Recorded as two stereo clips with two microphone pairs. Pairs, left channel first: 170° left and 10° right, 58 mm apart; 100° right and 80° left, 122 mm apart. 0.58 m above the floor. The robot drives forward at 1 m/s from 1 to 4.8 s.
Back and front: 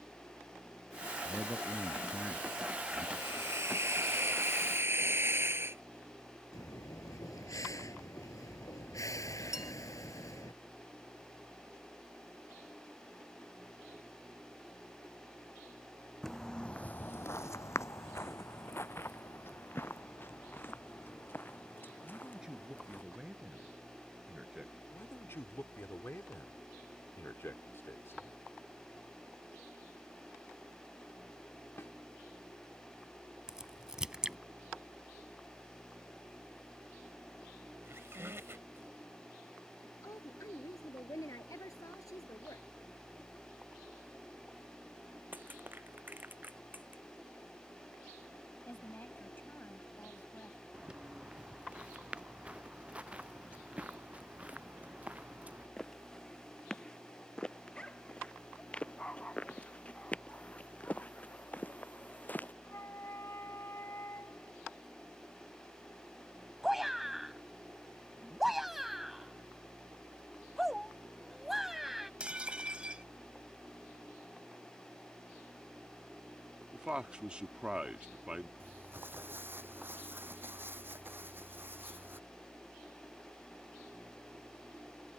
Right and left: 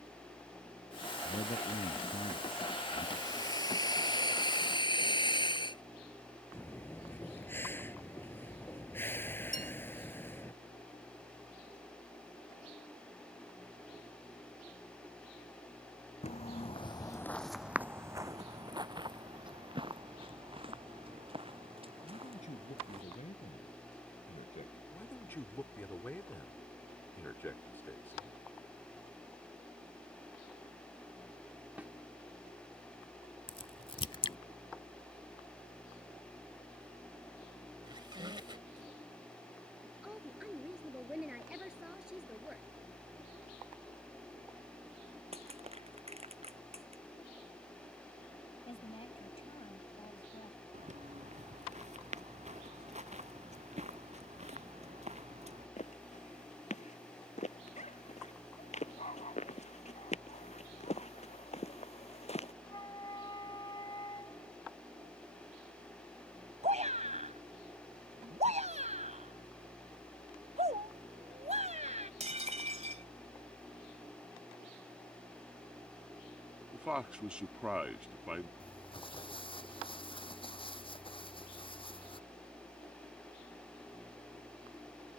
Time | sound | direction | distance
1.2 | a man speaking | 85° right | ?
3.2 | a hiss | 40° right | ?
6.5 | breathing | 175° right | ?
9.5 | a bell | 70° left | ?
16.2 | footsteps | 100° right | ?
22.0 | a man speaking | 85° right | ?
24.9 | a man speaking | 170° right | ?
31.8 | a snare drum | 150° left | ?
33.5 | a crack | 80° right | ?
37.8 | a squeak | 30° left | ?
39.8 | a woman speaking | 160° left | ?
45.3 | crushing | 50° left | ?
48.6 | a woman speaking | 135° right | ?
50.7 | footsteps | 65° left | ?
55.8 | footsteps | 105° right | ?
62.6 | a flute | 155° right | ?
66.6 | a shout | 75° left | ?
72.2 | dishes clattering | 60° left | ?
76.7 | a man speaking | 20° left | ?
78.6 | crumpling | 60° right | ?